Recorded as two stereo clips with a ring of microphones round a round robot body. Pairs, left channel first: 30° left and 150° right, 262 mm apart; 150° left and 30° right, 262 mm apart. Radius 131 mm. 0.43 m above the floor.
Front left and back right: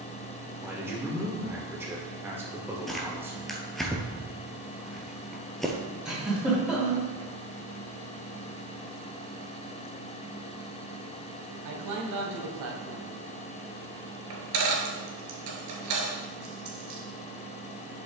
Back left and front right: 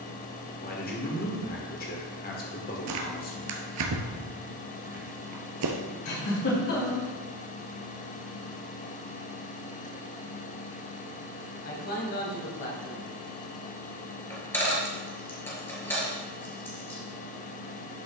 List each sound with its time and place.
0.6 s a man speaking: 135° left, 1.5 m
2.9 s tearing paper: 60° right, 1.3 m
6.0 s a giggle: 125° left, 3.5 m
11.7 s a man speaking: 160° right, 2 m
14.3 s a dropped coin: 130° right, 2 m